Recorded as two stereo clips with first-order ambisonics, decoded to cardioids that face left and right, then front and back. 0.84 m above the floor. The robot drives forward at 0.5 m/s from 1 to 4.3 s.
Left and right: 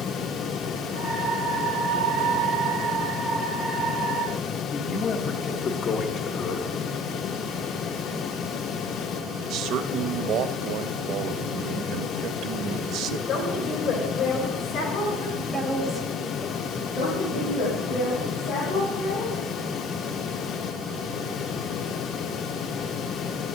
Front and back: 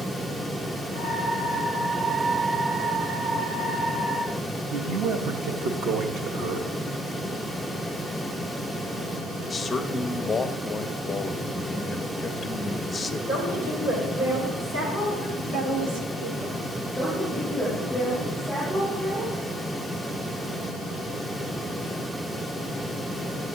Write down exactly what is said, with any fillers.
you ever think of going to her? A certain moth-like quality you have kept to me sick. Don't you do it where several fellows? Don't you do it where several fellows?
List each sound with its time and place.
4.7 s a man speaking: 145° left, 0.8 m
9.5 s a man speaking: 75° right, 0.5 m
13.3 s a woman speaking: 140° left, 3.5 m
15.4 s a woman speaking: 170° right, 1.6 m
16.9 s a woman speaking: 95° left, 5 m